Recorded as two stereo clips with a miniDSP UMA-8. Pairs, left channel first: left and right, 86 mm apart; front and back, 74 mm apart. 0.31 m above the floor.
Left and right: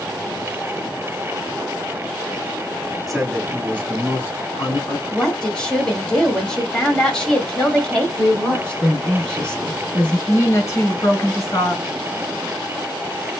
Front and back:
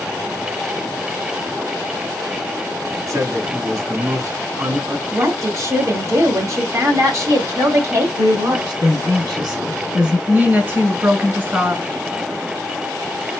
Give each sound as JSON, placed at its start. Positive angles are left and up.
{"t": 3.1, "sound": "a man speaking", "azimuth_deg": 180, "distance_m": 1.5}
{"t": 5.1, "sound": "a woman speaking", "azimuth_deg": 165, "distance_m": 1.7}
{"t": 8.2, "sound": "a woman speaking", "azimuth_deg": 170, "distance_m": 2.5}
{"t": 10.3, "sound": "a woman speaking", "azimuth_deg": 130, "distance_m": 1.9}